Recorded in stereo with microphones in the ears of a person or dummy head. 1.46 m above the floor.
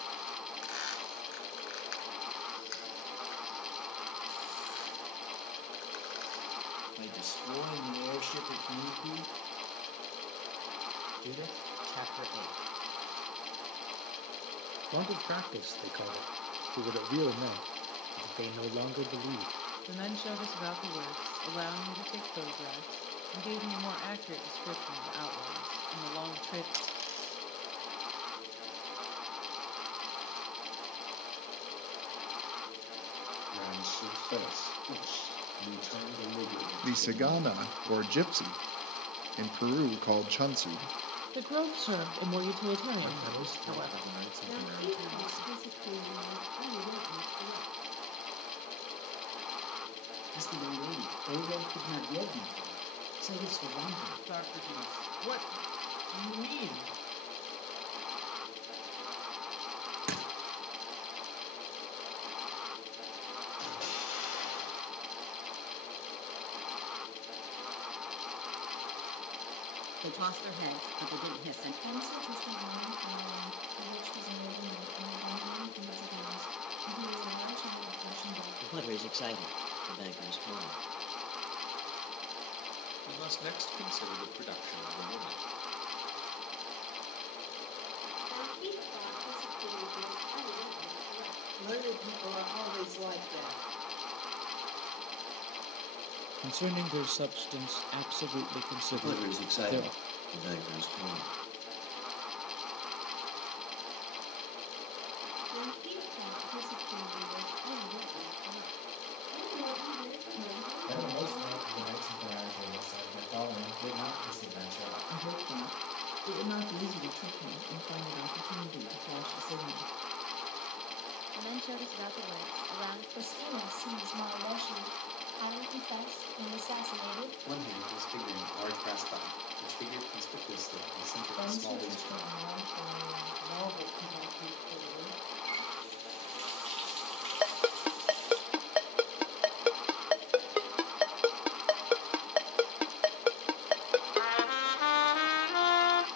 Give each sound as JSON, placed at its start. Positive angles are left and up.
{"t": 0.6, "sound": "a squeak", "side_deg": 75, "distance_m": 5.0}
{"t": 7.0, "sound": "a man speaking", "side_deg": 80, "distance_m": 1.8}
{"t": 11.2, "sound": "a man speaking", "side_deg": -25, "distance_m": 1.3}
{"t": 14.9, "sound": "a man speaking", "side_deg": -60, "distance_m": 0.6}
{"t": 19.9, "sound": "a woman speaking", "side_deg": 10, "distance_m": 1.0}
{"t": 26.7, "sound": "a dropped coin", "side_deg": -20, "distance_m": 1.5}
{"t": 33.5, "sound": "a man speaking", "side_deg": 70, "distance_m": 3.0}
{"t": 36.8, "sound": "a man speaking", "side_deg": -55, "distance_m": 0.6}
{"t": 41.4, "sound": "a woman speaking", "side_deg": -30, "distance_m": 0.9}
{"t": 43.0, "sound": "a man speaking", "side_deg": -80, "distance_m": 1.0}
{"t": 44.5, "sound": "a woman speaking", "side_deg": 75, "distance_m": 2.0}
{"t": 50.3, "sound": "a man speaking", "side_deg": 20, "distance_m": 2.5}
{"t": 54.3, "sound": "a man speaking", "side_deg": 40, "distance_m": 1.7}
{"t": 60.1, "sound": "a thud", "side_deg": -55, "distance_m": 1.7}
{"t": 63.6, "sound": "an explosion", "side_deg": 45, "distance_m": 5.0}
{"t": 70.0, "sound": "a woman speaking", "side_deg": -70, "distance_m": 0.8}
{"t": 71.8, "sound": "a woman speaking", "side_deg": -80, "distance_m": 2.0}
{"t": 78.6, "sound": "a man speaking", "side_deg": 5, "distance_m": 1.2}
{"t": 83.1, "sound": "a man speaking", "side_deg": 35, "distance_m": 2.0}
{"t": 88.3, "sound": "a woman speaking", "side_deg": 40, "distance_m": 6.0}
{"t": 91.6, "sound": "a man speaking", "side_deg": -20, "distance_m": 3.5}
{"t": 96.4, "sound": "a man speaking", "side_deg": -40, "distance_m": 0.6}
{"t": 98.9, "sound": "a man speaking", "side_deg": 20, "distance_m": 3.0}
{"t": 105.5, "sound": "a woman speaking", "side_deg": -45, "distance_m": 3.0}
{"t": 109.3, "sound": "a woman speaking", "side_deg": 15, "distance_m": 8.0}
{"t": 110.9, "sound": "a man speaking", "side_deg": 35, "distance_m": 8.0}
{"t": 115.1, "sound": "a woman speaking", "side_deg": 50, "distance_m": 2.5}
{"t": 121.3, "sound": "a woman speaking", "side_deg": -25, "distance_m": 0.6}
{"t": 123.2, "sound": "a woman speaking", "side_deg": -30, "distance_m": 1.6}
{"t": 127.5, "sound": "a man speaking", "side_deg": 25, "distance_m": 4.0}
{"t": 131.4, "sound": "a woman speaking", "side_deg": 90, "distance_m": 8.5}
{"t": 133.4, "sound": "a woman speaking", "side_deg": 60, "distance_m": 6.0}
{"t": 135.4, "sound": "a running tap", "side_deg": -40, "distance_m": 1.2}
{"t": 137.4, "sound": "a ringtone", "side_deg": -5, "distance_m": 0.5}
{"t": 144.2, "sound": "a trumpet", "side_deg": 65, "distance_m": 1.2}